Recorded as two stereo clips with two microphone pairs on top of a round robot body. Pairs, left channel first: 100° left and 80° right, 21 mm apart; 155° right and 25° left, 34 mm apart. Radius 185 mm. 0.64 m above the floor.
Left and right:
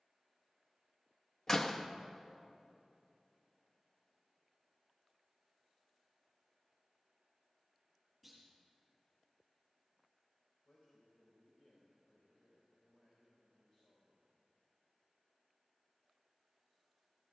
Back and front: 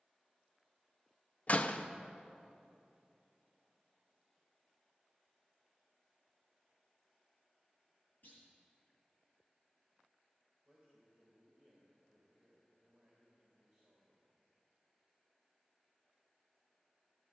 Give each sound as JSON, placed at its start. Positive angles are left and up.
{"t": 1.5, "sound": "a door slam", "azimuth_deg": 160, "distance_m": 0.6}
{"t": 8.2, "sound": "a clunk", "azimuth_deg": 180, "distance_m": 5.5}
{"t": 10.6, "sound": "a man speaking", "azimuth_deg": 100, "distance_m": 4.5}